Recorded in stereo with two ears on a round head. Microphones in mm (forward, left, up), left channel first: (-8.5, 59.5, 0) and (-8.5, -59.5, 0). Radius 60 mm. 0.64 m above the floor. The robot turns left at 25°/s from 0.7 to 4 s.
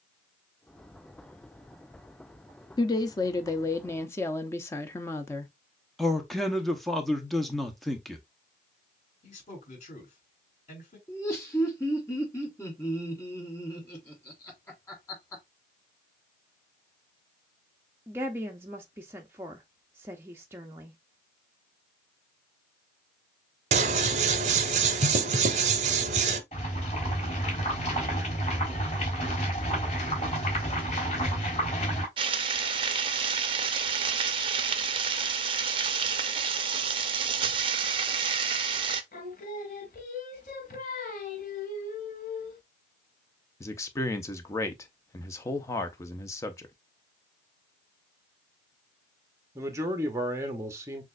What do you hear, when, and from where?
2.8 s a woman speaking: 65° left, 0.6 m; by 5.5 s 35° left, 0.6 m
6.0 s a man speaking: centre (ahead or behind), 0.8 m
9.2 s a man speaking: 55° left (ahead or behind), 3 m
11.1 s laughter: 20° left (ahead or behind), 2 m
18.1 s a woman speaking: 15° right (ahead or behind), 0.6 m
23.7 s scissors: 55° right (ahead or behind), 0.6 m
26.5 s boiling: 40° left (ahead or behind), 4 m
32.2 s frying: 40° right (ahead or behind), 0.6 m
39.1 s singing: 60° left (ahead or behind), 1.3 m
43.6 s a man speaking: 25° left (ahead or behind), 0.7 m
49.5 s a man speaking: 20° right (ahead or behind), 1.0 m